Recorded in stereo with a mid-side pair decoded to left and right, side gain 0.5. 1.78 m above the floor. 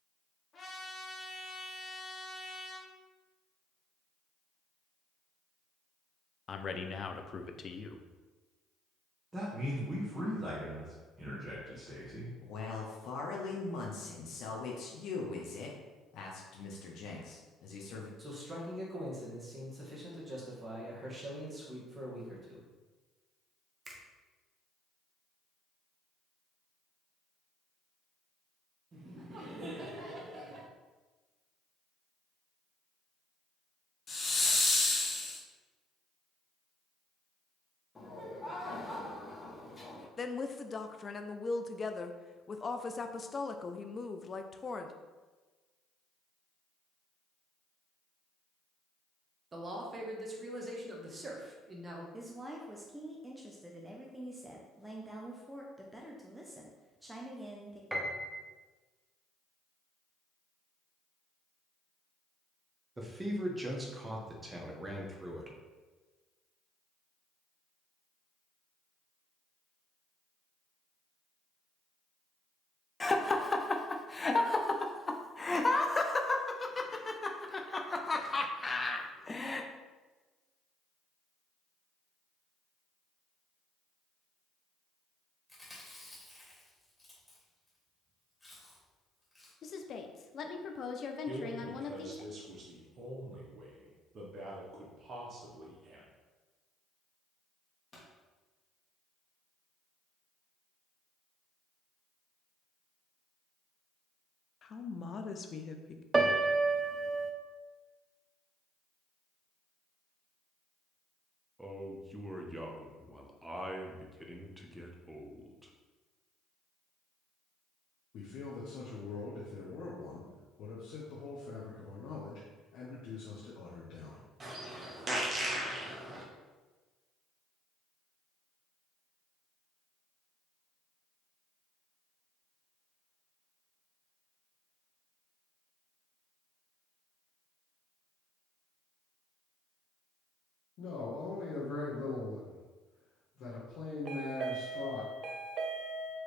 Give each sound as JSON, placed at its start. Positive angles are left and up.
{"t": 0.5, "sound": "a trumpet", "azimuth_deg": 40, "distance_m": 1.6}
{"t": 6.5, "sound": "a man speaking", "azimuth_deg": 45, "distance_m": 0.6}
{"t": 9.3, "sound": "a man speaking", "azimuth_deg": -25, "distance_m": 1.5}
{"t": 12.4, "sound": "a man speaking", "azimuth_deg": 70, "distance_m": 0.9}
{"t": 18.2, "sound": "a man speaking", "azimuth_deg": -30, "distance_m": 1.8}
{"t": 23.9, "sound": "a finger snap", "azimuth_deg": -30, "distance_m": 1.1}
{"t": 28.9, "sound": "laughter", "azimuth_deg": -45, "distance_m": 1.2}
{"t": 34.1, "sound": "a hiss", "azimuth_deg": 40, "distance_m": 1.5}
{"t": 38.0, "sound": "laughter", "azimuth_deg": 25, "distance_m": 1.4}
{"t": 40.2, "sound": "a woman speaking", "azimuth_deg": 30, "distance_m": 0.5}
{"t": 49.5, "sound": "a man speaking", "azimuth_deg": -30, "distance_m": 1.3}
{"t": 52.1, "sound": "a woman speaking", "azimuth_deg": -10, "distance_m": 0.7}
{"t": 57.9, "sound": "a piano", "azimuth_deg": -5, "distance_m": 0.9}
{"t": 63.0, "sound": "a man speaking", "azimuth_deg": -20, "distance_m": 1.1}
{"t": 73.0, "sound": "laughter", "azimuth_deg": 20, "distance_m": 0.6}
{"t": 85.5, "sound": "chewing", "azimuth_deg": 10, "distance_m": 2.0}
{"t": 89.6, "sound": "a woman speaking", "azimuth_deg": 50, "distance_m": 0.6}
{"t": 91.3, "sound": "a man speaking", "azimuth_deg": -45, "distance_m": 1.0}
{"t": 97.9, "sound": "a pop", "azimuth_deg": 40, "distance_m": 1.8}
{"t": 104.6, "sound": "a woman speaking", "azimuth_deg": 45, "distance_m": 0.6}
{"t": 106.1, "sound": "a piano", "azimuth_deg": -20, "distance_m": 0.6}
{"t": 111.6, "sound": "a man speaking", "azimuth_deg": -10, "distance_m": 0.9}
{"t": 118.1, "sound": "a man speaking", "azimuth_deg": 65, "distance_m": 1.0}
{"t": 124.4, "sound": "a bird", "azimuth_deg": -35, "distance_m": 1.3}
{"t": 140.8, "sound": "a man speaking", "azimuth_deg": 65, "distance_m": 1.4}
{"t": 144.1, "sound": "a chime", "azimuth_deg": -50, "distance_m": 0.7}